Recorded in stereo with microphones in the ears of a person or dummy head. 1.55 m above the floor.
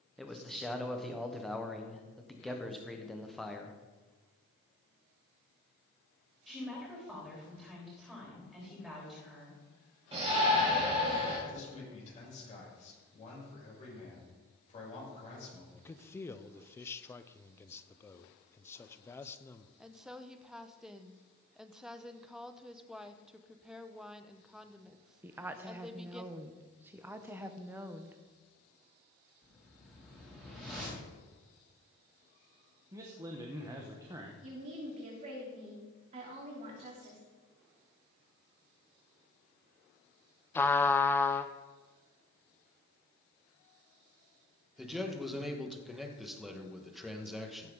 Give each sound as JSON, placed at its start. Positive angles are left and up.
{"t": 0.2, "sound": "a man speaking", "side_deg": 0, "distance_m": 1.2}
{"t": 6.5, "sound": "a woman speaking", "side_deg": -5, "distance_m": 4.0}
{"t": 10.1, "sound": "a shout", "side_deg": -35, "distance_m": 5.0}
{"t": 11.5, "sound": "a man speaking", "side_deg": 35, "distance_m": 6.0}
{"t": 15.7, "sound": "a man speaking", "side_deg": 15, "distance_m": 0.5}
{"t": 19.8, "sound": "a woman speaking", "side_deg": -5, "distance_m": 0.8}
{"t": 25.2, "sound": "a woman speaking", "side_deg": -15, "distance_m": 0.7}
{"t": 29.4, "sound": "a whoosh", "side_deg": -5, "distance_m": 3.0}
{"t": 32.9, "sound": "a man speaking", "side_deg": -25, "distance_m": 1.0}
{"t": 34.4, "sound": "a woman speaking", "side_deg": -45, "distance_m": 3.0}
{"t": 40.5, "sound": "a trumpet", "side_deg": 10, "distance_m": 0.5}
{"t": 44.8, "sound": "a man speaking", "side_deg": -5, "distance_m": 1.4}